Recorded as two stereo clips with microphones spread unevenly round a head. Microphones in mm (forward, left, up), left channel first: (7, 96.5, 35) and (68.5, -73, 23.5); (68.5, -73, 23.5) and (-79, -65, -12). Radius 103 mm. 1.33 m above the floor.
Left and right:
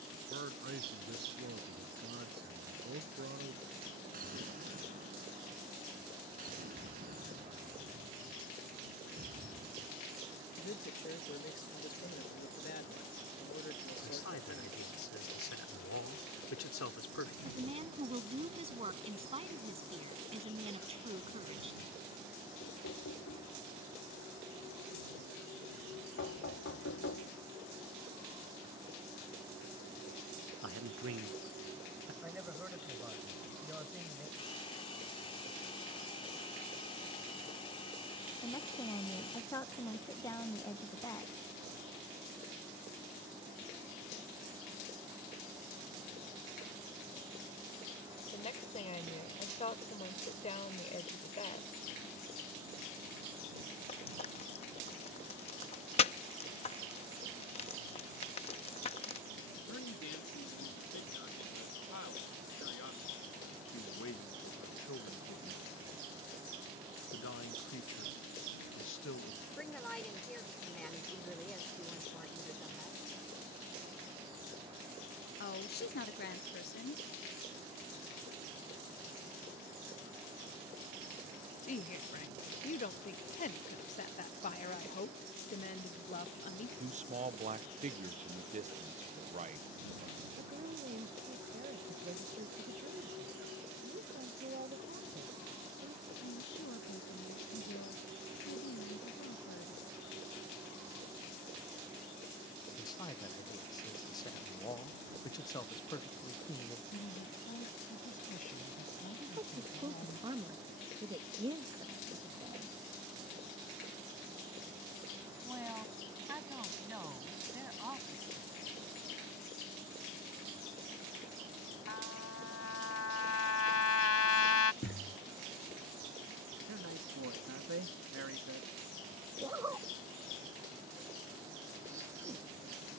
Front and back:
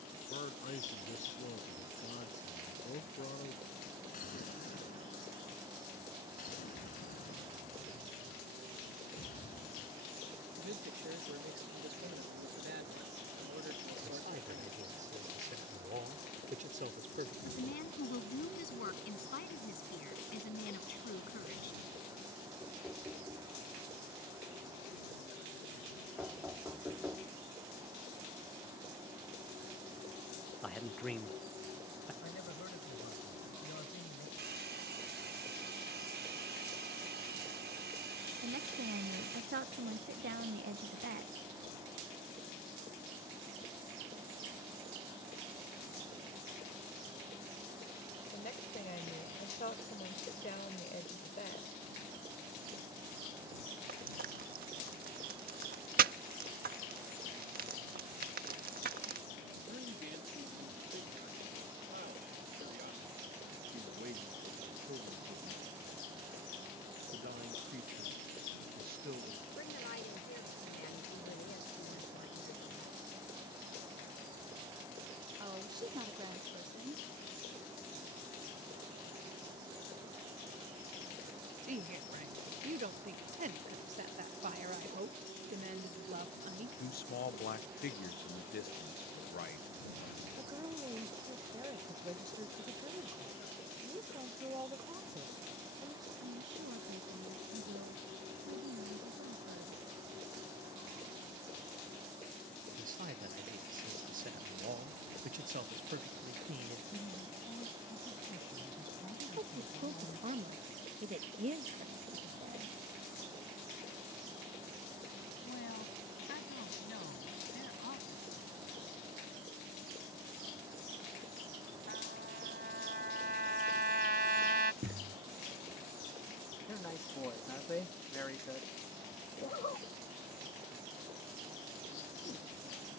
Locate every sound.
0.1 s a man speaking: 40° right
4.1 s an explosion: 30° right
10.6 s a man speaking: 160° left
14.0 s a man speaking: 120° left
17.4 s a woman speaking: 10° right
22.6 s knocking: 90° left
30.6 s a man speaking: 90° right
32.2 s a man speaking: 10° left
34.4 s a hair dryer: 175° left
38.4 s a woman speaking: 175° right
48.3 s a woman speaking: 55° left
53.9 s frying: 155° left
59.7 s a man speaking: 130° left
63.6 s a man speaking: 135° left
69.6 s a woman speaking: 25° left
75.4 s a woman speaking: 130° left
81.6 s a woman speaking: 160° left
86.8 s a man speaking: 25° right
90.4 s a woman speaking: 120° right
96.2 s a woman speaking: 150° left
102.7 s a man speaking: straight behind
106.9 s a woman speaking: 65° left
109.2 s a woman speaking: 140° right
115.4 s a woman speaking: 10° left
121.9 s a trumpet: 125° left
124.8 s a thud: 150° left
126.7 s a man speaking: 75° right
129.4 s a zipper: 5° left